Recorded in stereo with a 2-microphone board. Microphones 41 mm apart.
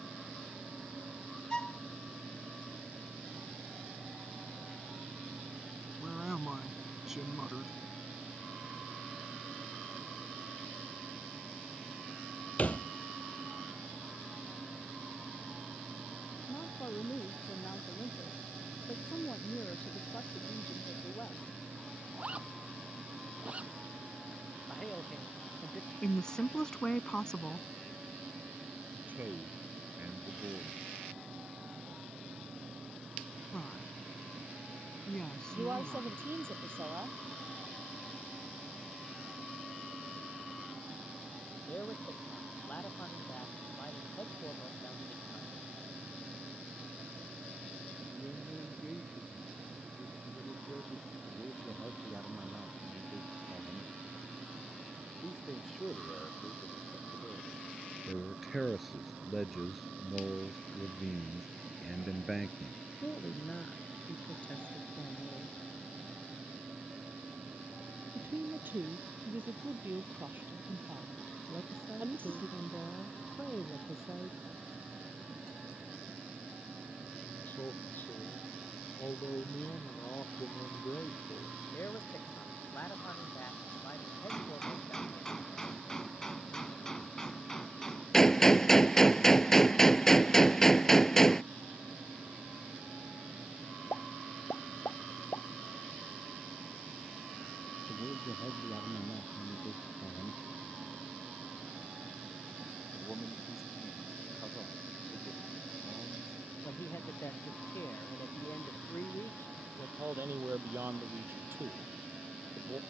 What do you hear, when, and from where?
1.5 s a violin: 25° left (ahead or behind)
6.0 s a woman speaking: 10° right (ahead or behind)
12.6 s a thud: 35° left (ahead or behind)
16.5 s a woman speaking: 45° left (ahead or behind)
22.1 s a zipper: 30° right (ahead or behind)
24.7 s a man speaking: 5° left (ahead or behind)
26.0 s a woman speaking: 20° left (ahead or behind)
28.9 s a man speaking: 50° right (ahead or behind)
33.5 s a woman speaking: 20° left (ahead or behind)
35.5 s a woman speaking: 70° right (ahead or behind)
41.7 s a man speaking: 40° left (ahead or behind)
48.1 s a man speaking: centre (ahead or behind)
51.2 s a man speaking: 20° right (ahead or behind)
55.2 s a man speaking: 5° left (ahead or behind)
58.1 s a man speaking: centre (ahead or behind)
63.0 s a woman speaking: 30° left (ahead or behind)
68.2 s a woman speaking: 55° right (ahead or behind)
71.5 s a woman speaking: 10° right (ahead or behind)
77.2 s a man speaking: 50° left (ahead or behind)
81.7 s a man speaking: 65° left (ahead or behind)
84.3 s a gunshot: 15° left (ahead or behind)
88.1 s a gunshot: 15° left (ahead or behind)
93.9 s a pop: 45° left (ahead or behind)
97.9 s a man speaking: 10° left (ahead or behind)
102.9 s a man speaking: centre (ahead or behind)
106.6 s a man speaking: 80° left
110.0 s a man speaking: 65° right (ahead or behind)